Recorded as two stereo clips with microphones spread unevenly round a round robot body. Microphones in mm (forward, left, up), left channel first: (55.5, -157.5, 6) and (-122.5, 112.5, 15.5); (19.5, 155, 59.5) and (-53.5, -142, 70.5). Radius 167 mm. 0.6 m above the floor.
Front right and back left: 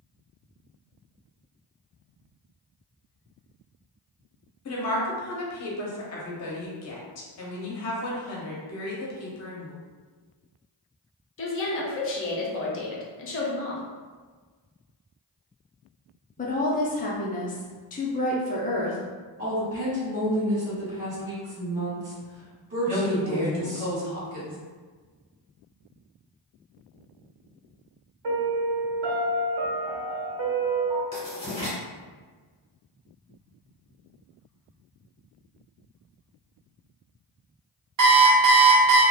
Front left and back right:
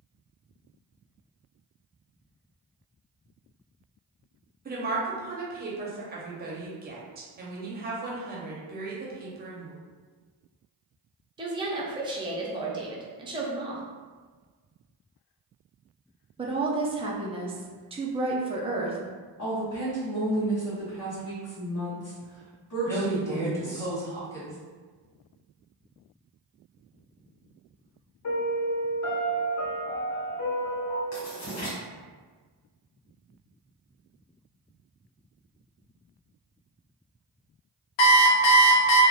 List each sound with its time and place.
4.7 s a woman speaking: 50° right, 0.8 m
11.4 s a woman speaking: 35° right, 0.7 m
16.4 s a woman speaking: 50° right, 0.5 m
19.4 s a woman speaking: 70° left, 2.0 m
22.9 s a woman speaking: 155° left, 1.2 m
28.2 s a piano: 110° left, 0.9 m
31.1 s writing: 15° left, 1.7 m
38.0 s an alarm clock: 80° left, 0.6 m